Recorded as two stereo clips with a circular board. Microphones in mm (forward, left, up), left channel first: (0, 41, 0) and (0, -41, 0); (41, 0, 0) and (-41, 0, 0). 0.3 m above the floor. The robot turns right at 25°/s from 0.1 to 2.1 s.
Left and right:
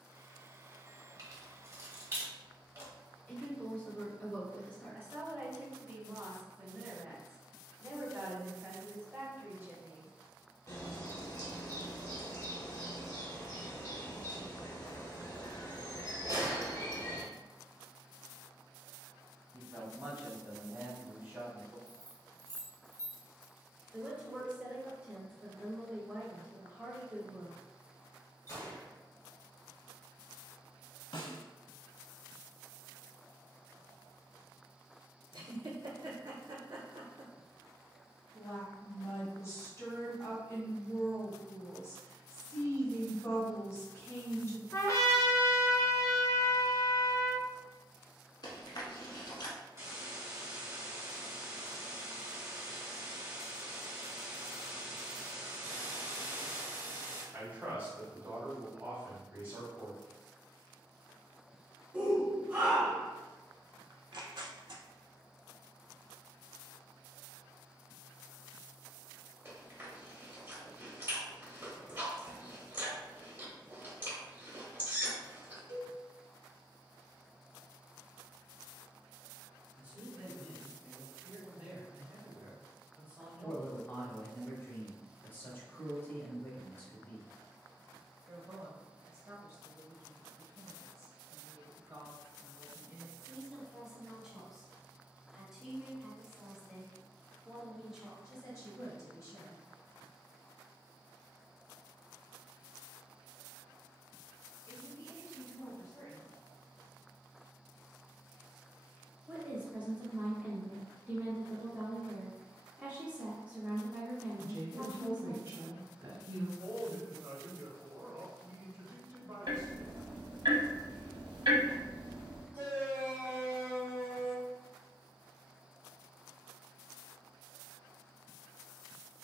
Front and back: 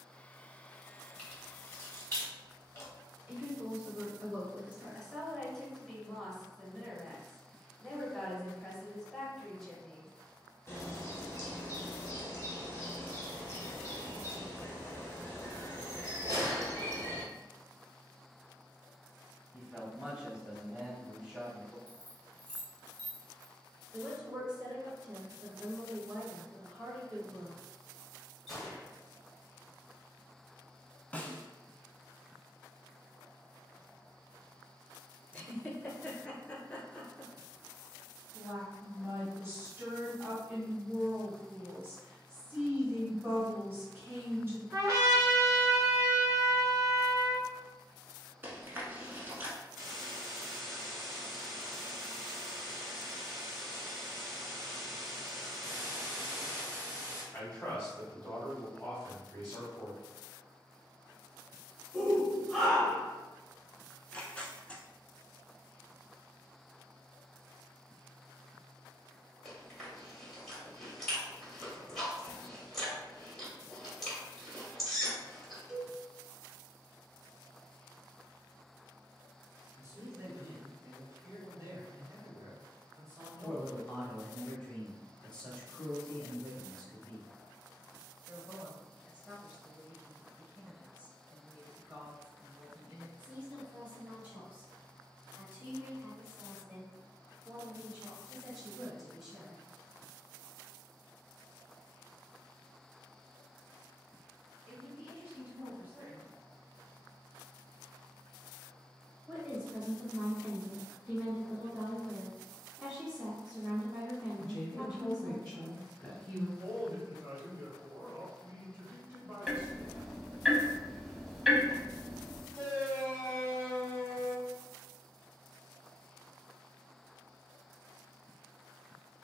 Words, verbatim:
If you also evoke with the start. I saw what I took to be wasps and minarets. Never thought as impressive as factory chimneys. He felt much as the man who shot Nicole. They went to work setting up tents and Emily Whiteman with a hearty good work. Black mud was stirred up in whirlpools. Seething bubbles came to I trust that the daughter will often grace our court. Ooh, ah! Cruelty and wickedness could be. Their will established the religion of repentance and needed to God and living in it. Season first and not chose. And two years had the stars then, one of each of. She said she would, to be sure. It would be interesting to know for certain. What is presence of mind friendly? Demanded little Dolly Blair. As she sat, surrounded by her family, Jacob told Rachel that he rolled it and I could therefore often be interdicted by his.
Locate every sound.
1.2 s keys jangling: 65° right, 0.9 m; by 2.9 s 40° right, 0.9 m
3.3 s a woman speaking: 140° left, 1.0 m
4.9 s a woman speaking: 80° right, 1.0 m
10.7 s a bird: 55° left, 0.9 m
16.2 s a gunshot: 135° right, 1.2 m
19.5 s a man speaking: 110° right, 1.6 m
21.9 s keys jangling: 120° left, 1.6 m
23.9 s a woman speaking: 120° right, 1.1 m
28.5 s a gunshot: 85° left, 1.6 m
31.1 s a snare drum: 70° left, 0.5 m
35.3 s a giggle: 70° right, 1.0 m
38.3 s a woman speaking: 125° left, 1.9 m
44.7 s a trumpet: 135° left, 0.7 m
48.4 s chewing: 115° left, 1.0 m
49.8 s a hiss: 90° right, 1.6 m
55.6 s a hiss: 125° right, 1.9 m
57.3 s a man speaking: 60° right, 1.5 m
61.9 s a shout: 80° right, 1.1 m
63.9 s tearing paper: 75° right, 0.6 m
69.5 s chewing: 80° right, 1.5 m
75.7 s a cowbell: 95° right, 1.1 m
79.8 s a man speaking: 150° right, 1.4 m
83.4 s a man speaking: 70° left, 1.1 m
88.3 s a woman speaking: 115° right, 1.3 m
93.2 s a woman speaking: 170° right, 1.2 m
98.2 s a woman speaking: 95° left, 1.5 m
104.7 s a woman speaking: 120° left, 2.0 m
109.3 s a woman speaking: 125° right, 1.0 m
114.4 s a woman speaking: 75° right, 1.6 m
116.6 s a man speaking: 130° right, 1.5 m
119.5 s ticking: 95° right, 0.7 m
122.5 s a shout: 60° right, 1.5 m